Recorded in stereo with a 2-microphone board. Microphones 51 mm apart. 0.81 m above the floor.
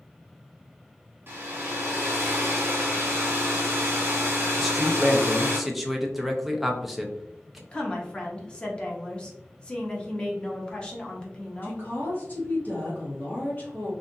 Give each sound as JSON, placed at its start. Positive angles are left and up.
{"t": 1.3, "sound": "a hair dryer", "side_deg": -45, "distance_m": 1.1}
{"t": 4.6, "sound": "a man speaking", "side_deg": 0, "distance_m": 0.5}
{"t": 7.7, "sound": "a woman speaking", "side_deg": 20, "distance_m": 0.7}
{"t": 11.6, "sound": "a woman speaking", "side_deg": 35, "distance_m": 1.4}